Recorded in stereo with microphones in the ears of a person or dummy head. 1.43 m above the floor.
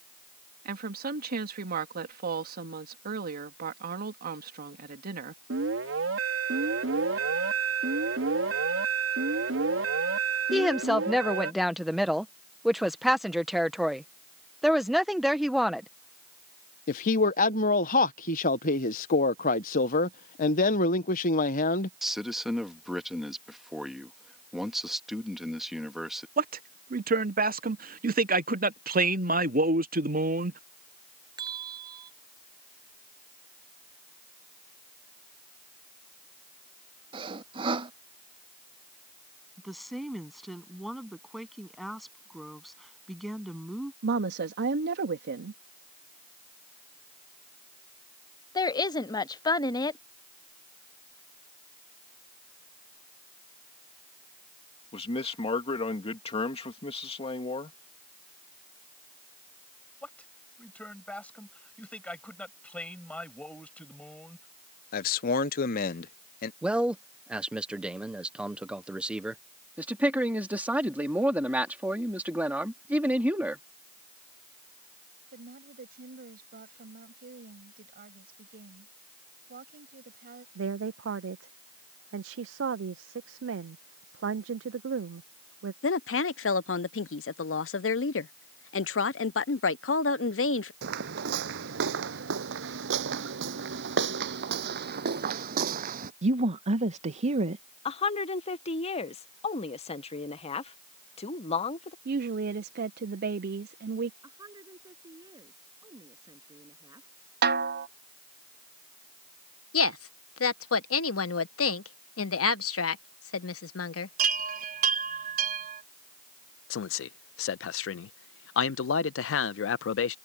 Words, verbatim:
and from some chance remark let fall some months earlier by Arnold Armstrong at a dinner, he himself never went down to the middle, which was passenger territory. There was nothing there he wanted. "If he were Admiral Hawke, he shall pay his score," cried Silver, and then, relinquishing my hand, "Citizen of Britain is before you, once a student in this university." "What?" returned Bascom. "You think I could not plain my woes to the moon?" At the same instant, one of the quaking asp groves began to move. "Mamma says I am never within." "There isn't much fun in it." "Was Miss Margaret on good terms with Missus Langmore?" "What?" returned Bascom. "You think I could not plain my woes to the moon?" "I've sworn to amend, and—" "Well," asked Mister Damon as Tom took off the receiver, "Mister Pickering is decidedly more than a match for you, Mister Glenarm, even in humor." But not with the timbers brought from Mount Helion did Argus begin. Walking through the palace, there they parted, and she saw these six men plunge into the gloom with... Then a panic fell upon the Pinkies at the loss of their leader, and Trot and Button Bright called out in vain for... "You want others to hear it." A hundred and fifty years, only a century and a half. Too long for the... Usually it is fed to the babies, and we... A hundred and fifty years, only a century and a half. "Yes, that's what anyone would think, in the abstract," said Missus Munger. "Excellency," said Pastrini, "I am delighted to have your approbation."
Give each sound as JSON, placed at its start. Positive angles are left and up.
{"t": 0.7, "sound": "a woman speaking", "side_deg": -45}
{"t": 5.5, "sound": "an alarm", "side_deg": -65}
{"t": 10.5, "sound": "a woman speaking", "side_deg": 5}
{"t": 16.9, "sound": "a man speaking", "side_deg": 50}
{"t": 22.0, "sound": "a man speaking", "side_deg": -5}
{"t": 26.4, "sound": "a man speaking", "side_deg": -40}
{"t": 31.4, "sound": "a bell", "side_deg": -15}
{"t": 37.1, "sound": "sawing", "side_deg": -35}
{"t": 39.6, "sound": "a woman speaking", "side_deg": 5}
{"t": 44.0, "sound": "a woman speaking", "side_deg": -75}
{"t": 48.5, "sound": "a woman speaking", "side_deg": 25}
{"t": 54.9, "sound": "a man speaking", "side_deg": 35}
{"t": 60.0, "sound": "a man speaking", "side_deg": 15}
{"t": 64.9, "sound": "a man speaking", "side_deg": 45}
{"t": 66.6, "sound": "a man speaking", "side_deg": -10}
{"t": 69.8, "sound": "a man speaking", "side_deg": -5}
{"t": 75.3, "sound": "a woman speaking", "side_deg": -65}
{"t": 80.5, "sound": "a woman speaking", "side_deg": -65}
{"t": 85.8, "sound": "a woman speaking", "side_deg": 70}
{"t": 90.8, "sound": "footsteps", "side_deg": -55}
{"t": 96.2, "sound": "a woman speaking", "side_deg": -35}
{"t": 97.8, "sound": "a woman speaking", "side_deg": 35}
{"t": 102.0, "sound": "a woman speaking", "side_deg": -45}
{"t": 104.2, "sound": "a woman speaking", "side_deg": -30}
{"t": 107.4, "sound": "a snare drum", "side_deg": -60}
{"t": 109.7, "sound": "a woman speaking", "side_deg": 80}
{"t": 114.2, "sound": "a chime", "side_deg": -55}
{"t": 116.7, "sound": "a man speaking", "side_deg": 80}